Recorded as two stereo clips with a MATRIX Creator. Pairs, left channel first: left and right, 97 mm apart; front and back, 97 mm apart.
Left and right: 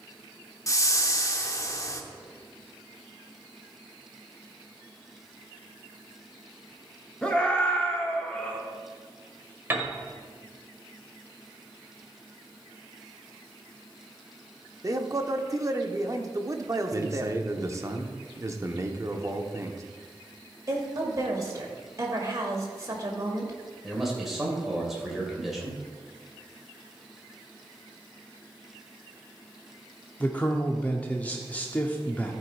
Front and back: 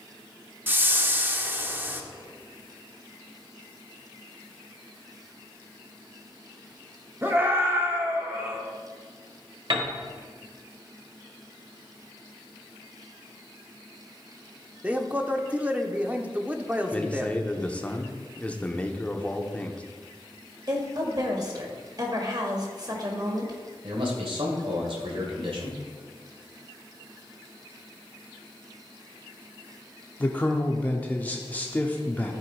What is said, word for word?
They have got artillery behind the wood piles in there. They say that the sun is the maker of all things. If a barrister ever has such a moment, there must be some cause for your condition. The colonel bent his stiff back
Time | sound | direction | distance
0.7 | a whoosh | 120° left | 0.8 m
7.2 | a scream | 150° left | 1.4 m
9.7 | a piano | 155° right | 1.4 m
14.8 | a man speaking | 115° right | 0.7 m
16.9 | a man speaking | 65° right | 0.8 m
20.7 | a woman speaking | 140° right | 2 m
23.8 | a man speaking | 175° right | 2.5 m
30.2 | a man speaking | 40° left | 0.8 m